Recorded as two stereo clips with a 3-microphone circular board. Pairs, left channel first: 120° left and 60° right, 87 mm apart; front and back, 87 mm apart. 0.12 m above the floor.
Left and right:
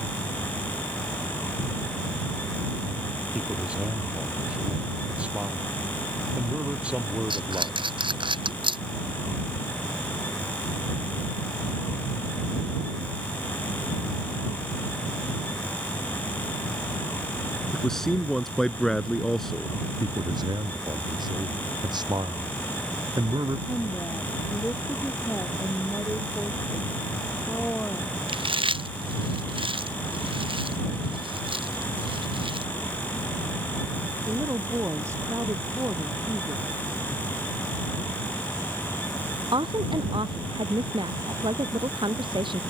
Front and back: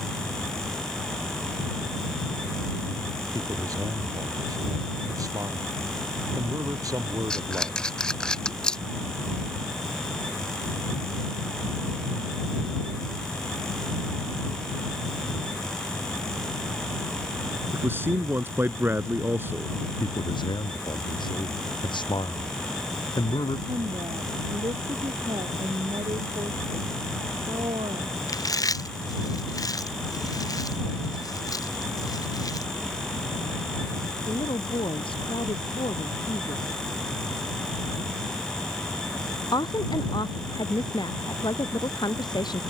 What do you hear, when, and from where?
3.3 s a man speaking: 135° right
7.3 s breathing: 80° right
17.7 s a man speaking: 160° right
20.0 s a man speaking: 25° right
23.7 s a woman speaking: 165° right
28.3 s chewing: 45° right
34.3 s a woman speaking: straight ahead
39.5 s a woman speaking: 35° right